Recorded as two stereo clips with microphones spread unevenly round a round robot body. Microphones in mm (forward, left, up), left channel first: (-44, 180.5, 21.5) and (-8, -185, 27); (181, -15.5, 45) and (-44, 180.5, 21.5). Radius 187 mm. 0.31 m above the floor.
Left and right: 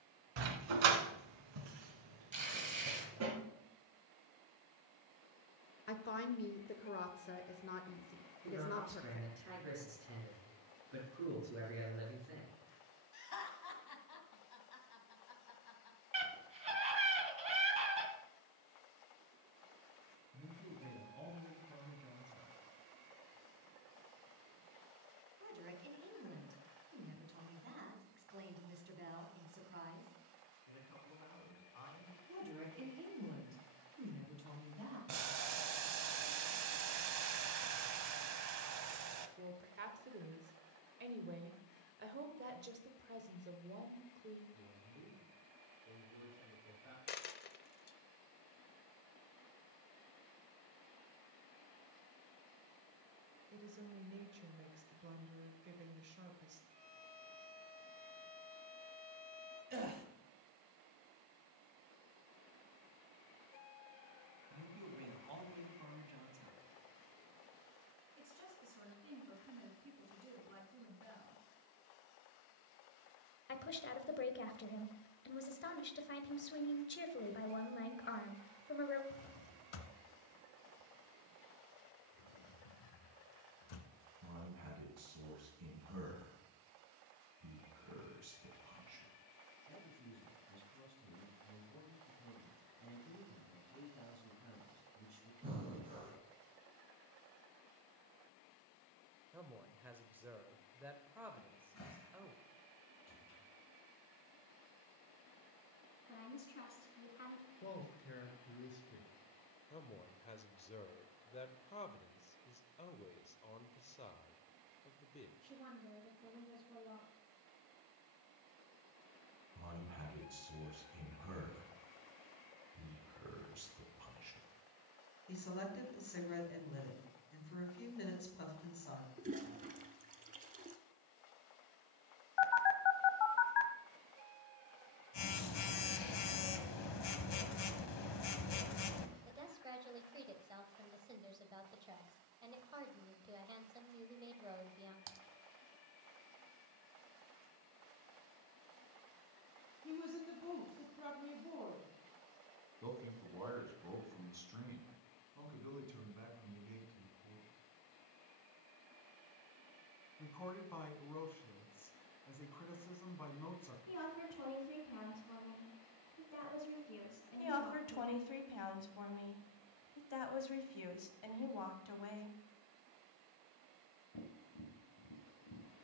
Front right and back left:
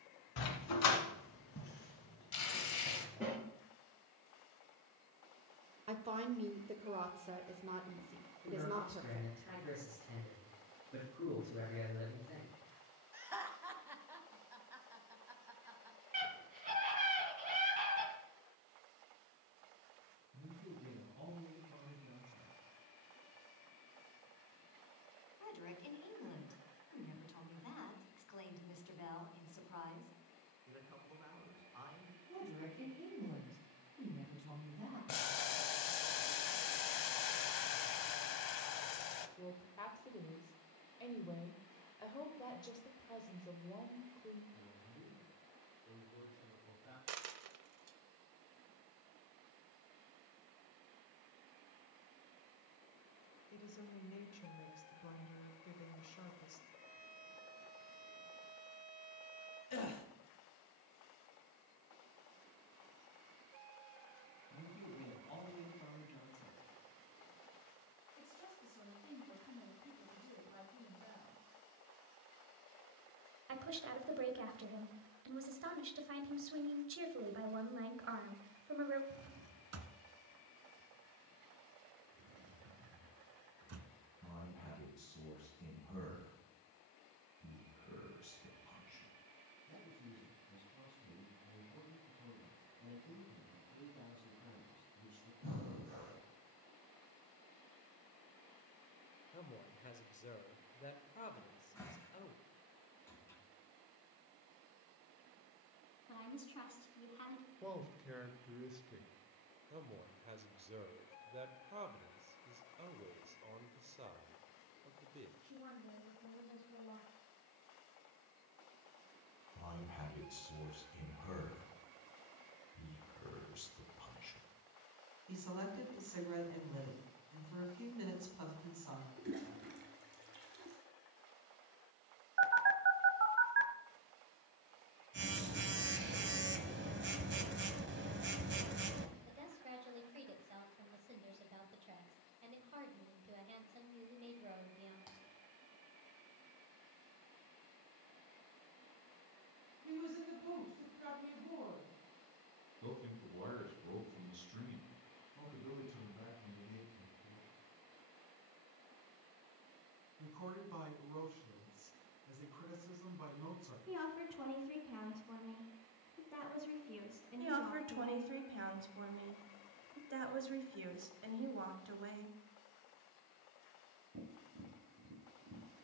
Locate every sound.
0.4 s a dog barking: 60° right, 1.6 m; by 3.3 s 135° right, 2.5 m
2.3 s tearing paper: 15° right, 2 m
5.9 s a woman speaking: 110° left, 0.9 m
8.4 s a man speaking: 135° right, 5 m
13.1 s laughter: 60° left, 2.5 m
16.1 s a scream: 155° right, 3.5 m
20.3 s a man speaking: 165° right, 6 m
25.4 s a woman speaking: 20° right, 1.9 m
30.7 s a man speaking: 60° left, 4 m
32.3 s a woman speaking: 140° right, 6 m
35.1 s boiling: 35° right, 0.9 m
39.4 s a woman speaking: 115° right, 1.4 m
44.5 s a man speaking: 135° right, 6 m
47.1 s a dropped coin: 155° left, 0.6 m
53.5 s a woman speaking: 35° right, 1.1 m
56.7 s a violin: 155° right, 3.5 m
59.7 s a gasp: 25° right, 1.8 m
64.5 s a man speaking: 110° right, 2.5 m
68.2 s a woman speaking: 140° right, 4.5 m
73.5 s a woman speaking: 145° left, 1.4 m
79.1 s a drawer: 100° left, 1.2 m
84.2 s a man speaking: 130° right, 2.5 m
89.7 s a man speaking: 125° right, 5.5 m
95.4 s breathing: 160° right, 4.5 m
99.3 s a man speaking: 5° right, 1.0 m
101.3 s a cupboard door: 40° left, 3.5 m
106.1 s a woman speaking: 30° left, 3.5 m
107.6 s a man speaking: 60° left, 1.6 m
109.7 s a man speaking: 140° left, 0.9 m
115.4 s a woman speaking: 150° right, 6.5 m
119.5 s a man speaking: 30° right, 1.8 m
125.3 s a woman speaking: 155° left, 3 m
129.2 s a toilet flushing: 155° right, 0.6 m
132.4 s a phone buzzing: 90° left, 1.3 m
139.2 s a woman speaking: 160° right, 1.5 m
145.1 s typing on a keyboard: 135° right, 0.6 m
149.8 s a woman speaking: 170° right, 4 m
152.8 s a man speaking: 165° right, 3 m
155.3 s a man speaking: 125° right, 3.5 m
160.2 s a man speaking: straight behind, 2.5 m
163.9 s a woman speaking: 50° left, 3.5 m
167.4 s a woman speaking: 100° left, 2.0 m
174.1 s tapping: 115° left, 1.5 m